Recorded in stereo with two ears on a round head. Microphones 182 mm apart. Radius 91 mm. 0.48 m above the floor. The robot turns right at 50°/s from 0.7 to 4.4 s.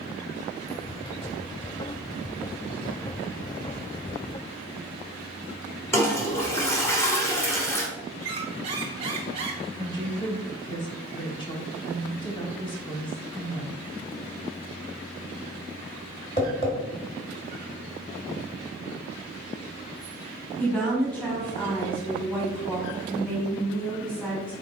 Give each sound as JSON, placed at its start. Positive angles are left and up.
{"t": 5.9, "sound": "a toilet flushing", "side_deg": 15, "distance_m": 0.9}
{"t": 8.2, "sound": "a squeak", "side_deg": -30, "distance_m": 1.3}
{"t": 9.8, "sound": "a woman speaking", "side_deg": 20, "distance_m": 0.9}
{"t": 16.4, "sound": "tapping", "side_deg": 25, "distance_m": 1.4}
{"t": 20.6, "sound": "a woman speaking", "side_deg": 5, "distance_m": 1.7}